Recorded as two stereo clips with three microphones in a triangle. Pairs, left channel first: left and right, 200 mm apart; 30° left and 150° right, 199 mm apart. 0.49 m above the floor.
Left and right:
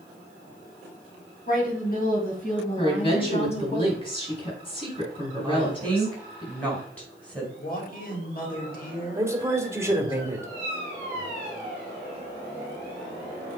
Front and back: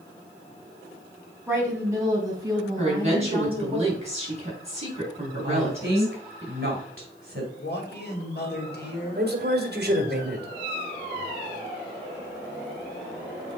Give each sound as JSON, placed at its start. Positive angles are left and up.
{"t": 1.5, "sound": "a woman speaking", "azimuth_deg": 135, "distance_m": 3.5}
{"t": 2.8, "sound": "a woman speaking", "azimuth_deg": 155, "distance_m": 4.5}
{"t": 5.4, "sound": "a woman speaking", "azimuth_deg": 175, "distance_m": 3.5}
{"t": 7.6, "sound": "a man speaking", "azimuth_deg": 55, "distance_m": 2.5}
{"t": 9.2, "sound": "a man speaking", "azimuth_deg": -165, "distance_m": 1.6}